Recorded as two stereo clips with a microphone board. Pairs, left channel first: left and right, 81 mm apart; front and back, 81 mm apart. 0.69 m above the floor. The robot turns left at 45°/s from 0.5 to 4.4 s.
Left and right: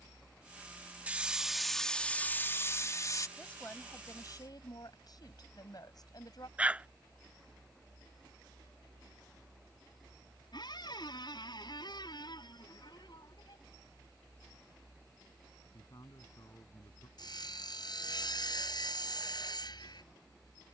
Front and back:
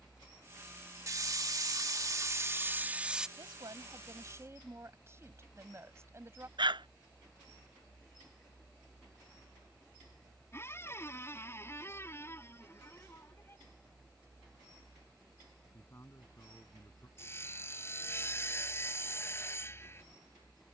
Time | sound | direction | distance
1.1 | a hiss | 155° right | ?
3.4 | a woman speaking | 170° left | ?
6.6 | a dog barking | 165° right | ?
10.5 | a squeak | 60° left | ?
15.7 | a man speaking | 55° left | ?
17.2 | sawing | 60° left | ?